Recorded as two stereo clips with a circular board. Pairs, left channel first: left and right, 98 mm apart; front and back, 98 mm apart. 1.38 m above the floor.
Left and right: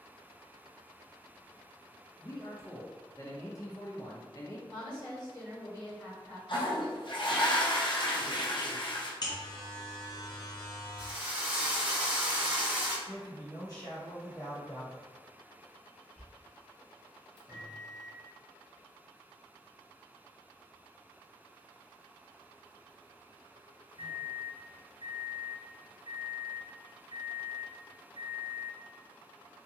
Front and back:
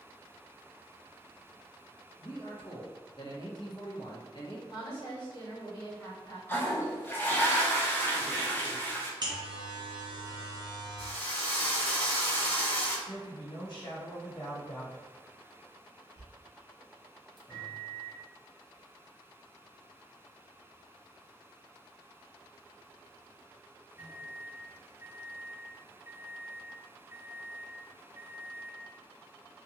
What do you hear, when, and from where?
2.2 s a man speaking: 35° left, 0.8 m
4.7 s a woman speaking: 45° left, 1.4 m
6.5 s a toilet flushing: 65° left, 0.6 m
9.2 s a buzzer: 135° left, 0.6 m
11.0 s a drill: 15° right, 1.0 m
13.1 s a man speaking: 45° left, 1.5 m
16.2 s a dropped coin: 160° left, 0.9 m
17.5 s a microwave: 40° right, 1.2 m
24.0 s a microwave: 110° right, 0.9 m